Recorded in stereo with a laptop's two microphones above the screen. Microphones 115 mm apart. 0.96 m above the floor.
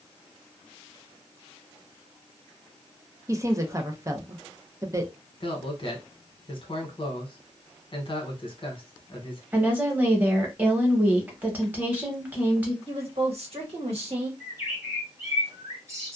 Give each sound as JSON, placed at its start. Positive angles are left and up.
{"t": 3.3, "sound": "a woman speaking", "side_deg": -25, "distance_m": 0.5}
{"t": 5.4, "sound": "a man speaking", "side_deg": 45, "distance_m": 1.0}
{"t": 9.5, "sound": "a woman speaking", "side_deg": -15, "distance_m": 1.1}
{"t": 12.9, "sound": "a woman speaking", "side_deg": -55, "distance_m": 1.4}
{"t": 14.4, "sound": "a bird", "side_deg": -20, "distance_m": 1.1}